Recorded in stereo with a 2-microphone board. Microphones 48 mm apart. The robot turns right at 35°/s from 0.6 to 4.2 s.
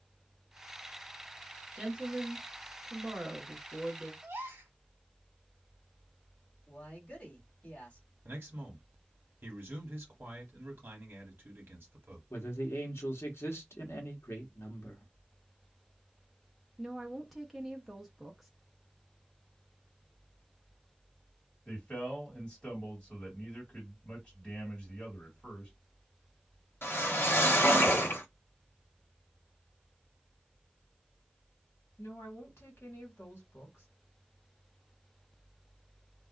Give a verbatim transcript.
Gentlemen, tomorrow before the... Why, goody, he asked. The next moment, he resumed his quiet and reclining attitude against the post. Whether the angels exist in any great number. No, I won't take any of those books. They fell and stumbled so that neither could much damage the other at first. No, I won't take any of those books.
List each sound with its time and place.
1.8 s a woman speaking: 20° right (ahead or behind), 0.9 m
4.2 s a gasp: 50° right (ahead or behind), 0.8 m
6.7 s a man speaking: 30° left (ahead or behind), 1.6 m
8.2 s a man speaking: 50° right (ahead or behind), 1.2 m
12.3 s a man speaking: 60° left (ahead or behind), 0.9 m
16.8 s a woman speaking: centre (ahead or behind), 0.5 m
21.6 s a man speaking: 25° left (ahead or behind), 1.6 m
26.8 s a whoosh: 50° left (ahead or behind), 0.9 m
32.0 s a woman speaking: 55° left (ahead or behind), 1.3 m